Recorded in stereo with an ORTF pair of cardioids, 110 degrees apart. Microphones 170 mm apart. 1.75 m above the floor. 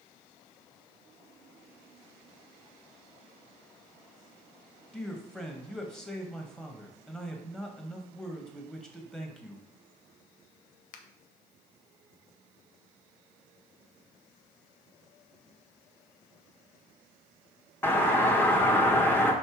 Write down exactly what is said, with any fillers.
Dear friend, you have saved my father, and I have not enough words with which to thank you.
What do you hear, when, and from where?
4.9 s a man speaking: 5° left, 1.5 m
10.9 s a finger snap: 65° left, 0.9 m
17.8 s a doorbell: 15° left, 1.4 m